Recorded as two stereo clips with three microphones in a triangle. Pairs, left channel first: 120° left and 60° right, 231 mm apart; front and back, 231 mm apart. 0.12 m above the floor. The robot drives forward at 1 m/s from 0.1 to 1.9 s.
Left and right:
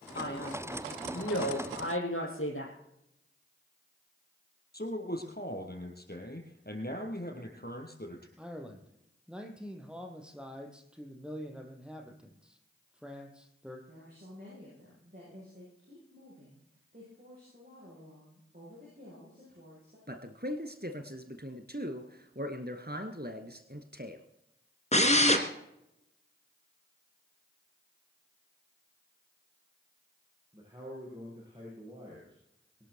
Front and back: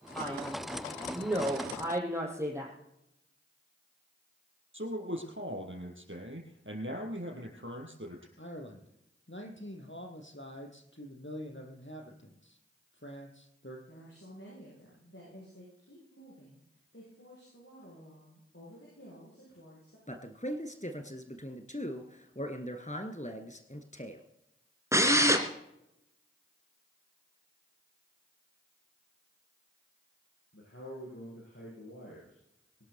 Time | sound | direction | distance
0.1 | a man speaking | 80° left | 5 m
4.7 | a man speaking | 160° left | 3.5 m
8.4 | a man speaking | 25° left | 3.5 m
13.9 | a woman speaking | 15° right | 8.5 m
20.1 | a man speaking | 45° right | 1.6 m
24.9 | a drill | 115° left | 1.9 m
30.5 | a man speaking | 10° left | 6.5 m